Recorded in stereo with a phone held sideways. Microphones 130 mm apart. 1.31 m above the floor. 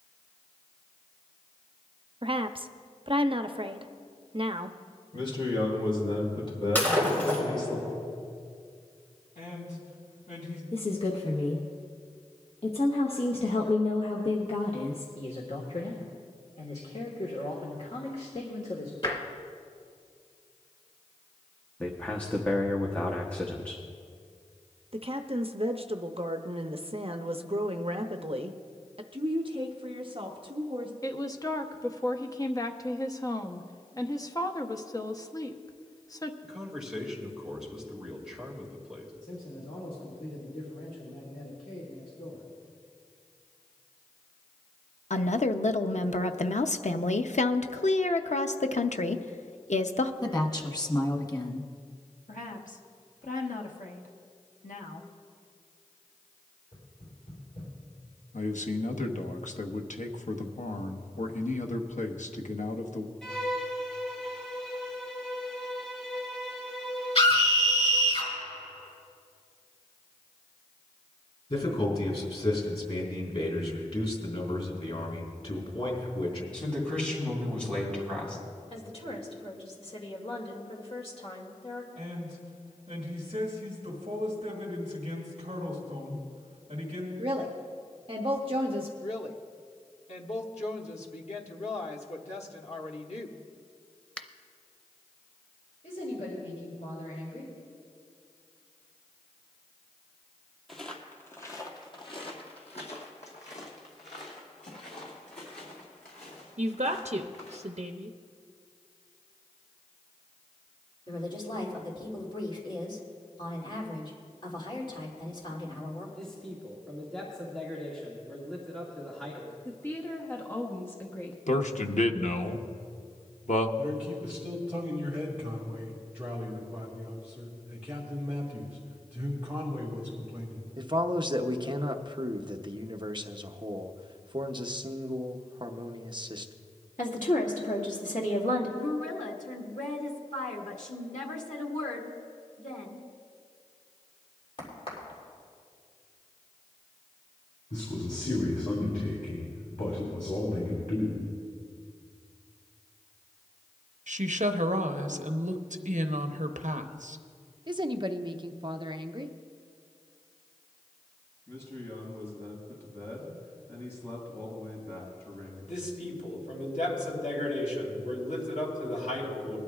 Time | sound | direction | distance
2.2 | a woman speaking | 40° right (ahead or behind) | 0.5 m
5.1 | a man speaking | 40° left (ahead or behind) | 4 m
6.8 | breaking glass | 15° left (ahead or behind) | 4 m
9.3 | a man speaking | 70° left (ahead or behind) | 4.5 m
10.7 | a woman speaking | 50° left (ahead or behind) | 1.1 m
15.2 | a man speaking | 55° left (ahead or behind) | 1.4 m
19.0 | tapping | 45° left (ahead or behind) | 2 m
21.8 | a man speaking | 10° left (ahead or behind) | 1.0 m
24.9 | a woman speaking | 45° right (ahead or behind) | 0.6 m
29.1 | a woman speaking | 40° right (ahead or behind) | 0.9 m
31.0 | a woman speaking | 25° left (ahead or behind) | 0.9 m
36.4 | a man speaking | 5° right (ahead or behind) | 2.5 m
39.2 | a man speaking | 85° left | 2.5 m
45.1 | a woman speaking | 65° left (ahead or behind) | 0.6 m
50.2 | a woman speaking | 30° left (ahead or behind) | 1.1 m
52.3 | a woman speaking | 85° left | 1.2 m
56.7 | knocking | 85° left | 4.5 m
58.3 | a man speaking | 70° left (ahead or behind) | 1.1 m
63.2 | a violin | 5° left (ahead or behind) | 1.8 m
67.2 | a scream | 55° left (ahead or behind) | 5 m
71.5 | a man speaking | 50° left (ahead or behind) | 4 m
76.5 | a man speaking | 10° left (ahead or behind) | 4.5 m
78.7 | a woman speaking | 50° left (ahead or behind) | 2.5 m
82.0 | a man speaking | 50° right (ahead or behind) | 2.5 m
87.2 | a woman speaking | 45° right (ahead or behind) | 0.9 m
89.0 | a woman speaking | 55° left (ahead or behind) | 1.1 m
94.2 | a finger snap | 5° left (ahead or behind) | 0.6 m
95.8 | a woman speaking | 65° left (ahead or behind) | 3 m
100.7 | footsteps | centre (ahead or behind) | 1.6 m
106.6 | a woman speaking | 65° right (ahead or behind) | 0.5 m
111.1 | a woman speaking | 40° left (ahead or behind) | 3 m
116.2 | a man speaking | 5° left (ahead or behind) | 2 m
119.7 | a woman speaking | 20° left (ahead or behind) | 1.0 m
121.5 | a man speaking | 65° left (ahead or behind) | 0.9 m
123.8 | a man speaking | 10° right (ahead or behind) | 2 m
130.8 | a man speaking | 35° right (ahead or behind) | 0.8 m
137.0 | a woman speaking | 75° left (ahead or behind) | 2 m
138.8 | a woman speaking | 70° left (ahead or behind) | 1.9 m
144.6 | a crack | 50° left (ahead or behind) | 3 m
147.7 | a man speaking | 75° left (ahead or behind) | 3.5 m
154.1 | a woman speaking | 70° right (ahead or behind) | 0.8 m
157.7 | a woman speaking | 35° right (ahead or behind) | 0.6 m
161.5 | a man speaking | 20° left (ahead or behind) | 5.5 m
165.7 | a man speaking | 80° left | 3.5 m